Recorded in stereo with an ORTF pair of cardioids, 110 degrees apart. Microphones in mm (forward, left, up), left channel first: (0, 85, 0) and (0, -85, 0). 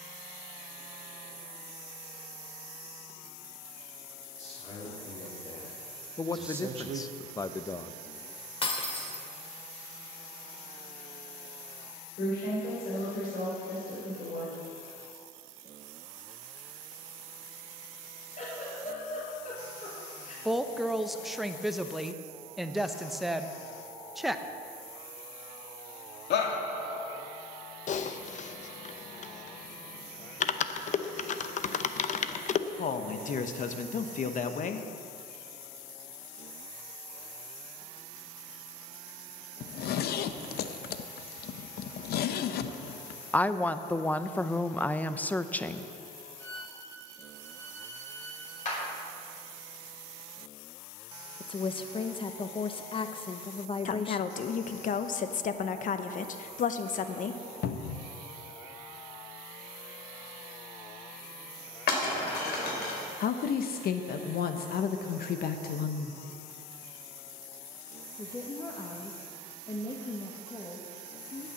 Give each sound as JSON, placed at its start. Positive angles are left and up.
{"t": 4.4, "sound": "a man speaking", "azimuth_deg": 40, "distance_m": 4.0}
{"t": 6.2, "sound": "a man speaking", "azimuth_deg": 20, "distance_m": 0.6}
{"t": 8.6, "sound": "breaking glass", "azimuth_deg": 30, "distance_m": 2.5}
{"t": 12.2, "sound": "a woman speaking", "azimuth_deg": 65, "distance_m": 3.5}
{"t": 18.4, "sound": "a giggle", "azimuth_deg": 45, "distance_m": 4.0}
{"t": 20.4, "sound": "a woman speaking", "azimuth_deg": 0, "distance_m": 0.7}
{"t": 26.3, "sound": "a shout", "azimuth_deg": 70, "distance_m": 2.5}
{"t": 27.9, "sound": "typing on a keyboard", "azimuth_deg": 45, "distance_m": 0.7}
{"t": 32.8, "sound": "a man speaking", "azimuth_deg": 45, "distance_m": 1.0}
{"t": 39.6, "sound": "a zipper", "azimuth_deg": 65, "distance_m": 0.7}
{"t": 43.3, "sound": "a woman speaking", "azimuth_deg": 10, "distance_m": 0.5}
{"t": 46.4, "sound": "a violin", "azimuth_deg": 15, "distance_m": 3.5}
{"t": 48.6, "sound": "a clap", "azimuth_deg": 45, "distance_m": 5.0}
{"t": 51.4, "sound": "a woman speaking", "azimuth_deg": 30, "distance_m": 0.8}
{"t": 53.9, "sound": "a woman speaking", "azimuth_deg": 50, "distance_m": 0.9}
{"t": 57.6, "sound": "a cupboard door", "azimuth_deg": 65, "distance_m": 0.8}
{"t": 61.9, "sound": "breaking glass", "azimuth_deg": 65, "distance_m": 3.0}
{"t": 63.2, "sound": "a woman speaking", "azimuth_deg": 55, "distance_m": 0.8}
{"t": 68.2, "sound": "a woman speaking", "azimuth_deg": 20, "distance_m": 1.4}